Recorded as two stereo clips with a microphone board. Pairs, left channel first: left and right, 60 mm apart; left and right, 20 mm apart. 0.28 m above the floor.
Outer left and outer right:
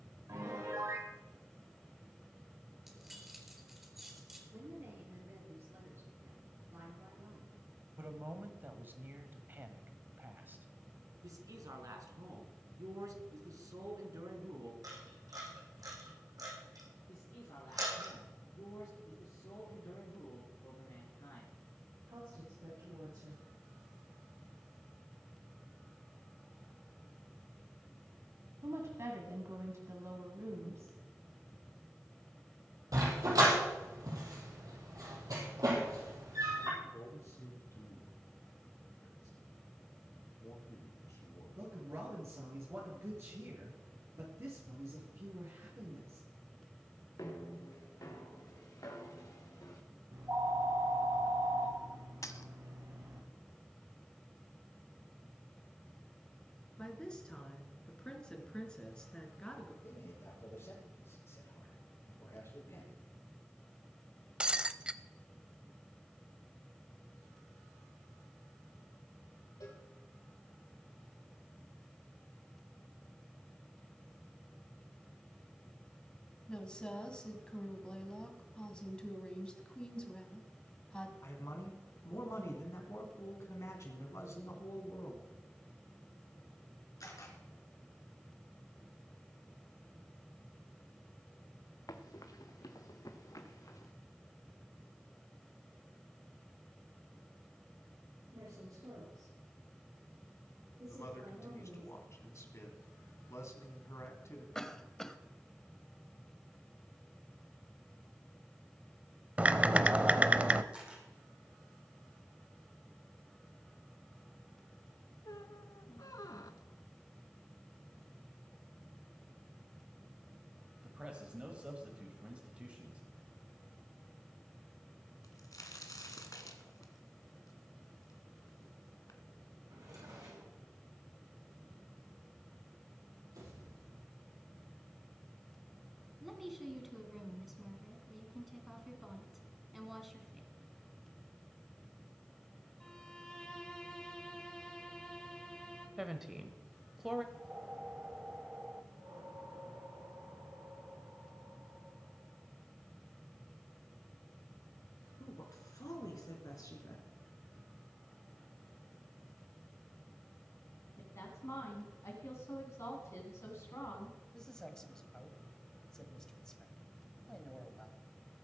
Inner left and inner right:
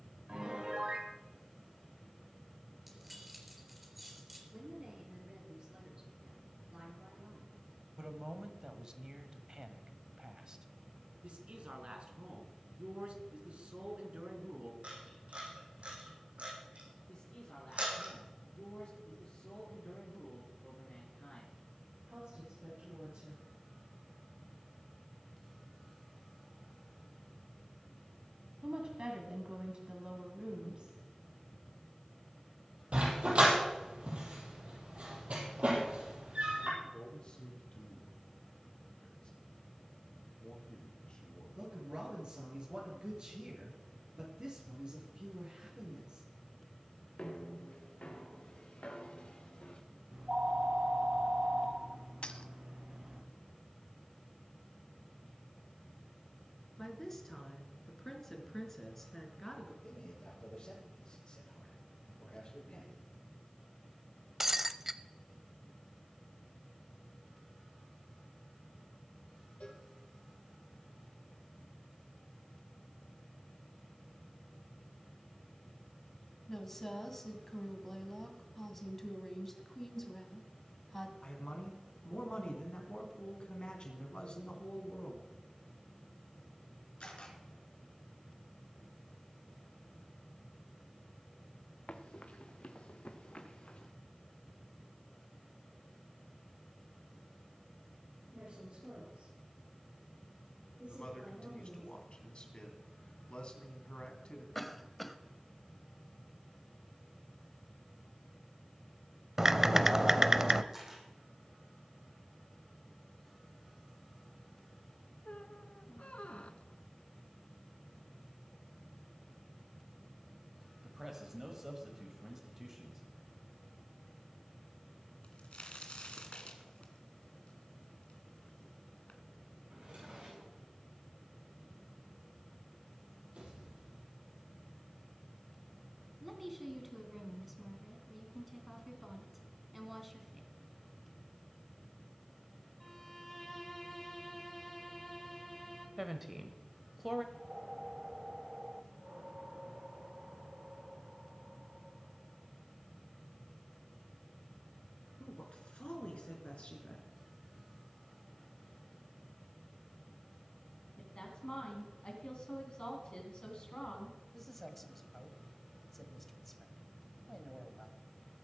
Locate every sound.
0.3 s a piano: 55° right (ahead or behind), 2.5 m
2.9 s keys jangling: 5° right (ahead or behind), 4 m
4.5 s a woman speaking: 40° right (ahead or behind), 6 m
8.0 s a man speaking: 35° right (ahead or behind), 1.4 m
11.2 s a man speaking: 65° right (ahead or behind), 3 m
14.8 s a camera shutter: 75° right (ahead or behind), 4.5 m
17.1 s a man speaking: 60° left (ahead or behind), 4 m
22.1 s a woman speaking: 80° right, 8.5 m
28.6 s a woman speaking: 50° right (ahead or behind), 1.7 m
32.9 s a dog barking: 70° right (ahead or behind), 4.5 m
36.8 s a man speaking: 55° left (ahead or behind), 6 m
41.6 s a man speaking: 45° right (ahead or behind), 4.5 m
47.2 s footsteps: 70° left (ahead or behind), 3.5 m; by 49.8 s 75° left (ahead or behind), 5 m
50.1 s a phone ringing: 60° right (ahead or behind), 3.5 m
52.2 s a dropped coin: 60° left (ahead or behind), 1.0 m
56.8 s a woman speaking: 15° left (ahead or behind), 3 m
59.8 s a man speaking: 40° left (ahead or behind), 7 m
64.4 s breaking glass: 15° right (ahead or behind), 0.6 m
69.6 s a cowbell: 75° left (ahead or behind), 7.5 m
76.5 s a woman speaking: 15° left (ahead or behind), 2 m
81.2 s a man speaking: 50° left (ahead or behind), 3 m
87.0 s a camera shutter: 65° left (ahead or behind), 4 m
91.9 s running footsteps: 80° left, 1.5 m; by 93.9 s 65° left (ahead or behind), 2.5 m
98.3 s a woman speaking: 80° right, 8.5 m
100.9 s a man speaking: 50° left (ahead or behind), 2.5 m
104.5 s a cough: 5° left (ahead or behind), 1.1 m
109.4 s typing on a keyboard: 25° right (ahead or behind), 0.6 m
110.7 s a camera shutter: 15° right (ahead or behind), 3.5 m
115.2 s a squeak: 75° left (ahead or behind), 0.5 m
120.8 s a man speaking: 20° right (ahead or behind), 1.7 m
125.2 s a crack: 70° left (ahead or behind), 1.6 m
129.7 s a drawer: 75° right (ahead or behind), 6.5 m
133.3 s a pop: 80° right, 8.5 m
136.2 s a woman speaking: 5° right (ahead or behind), 2.5 m
142.8 s a violin: 10° left (ahead or behind), 1.6 m
146.0 s a woman speaking: 5° right (ahead or behind), 0.9 m
147.3 s a whoosh: 25° right (ahead or behind), 1.0 m
148.9 s a whoosh: 75° right (ahead or behind), 2.5 m
155.2 s a woman speaking: 70° left (ahead or behind), 3.5 m
161.0 s a woman speaking: 50° left (ahead or behind), 2.5 m
164.3 s a man speaking: 10° left (ahead or behind), 1.6 m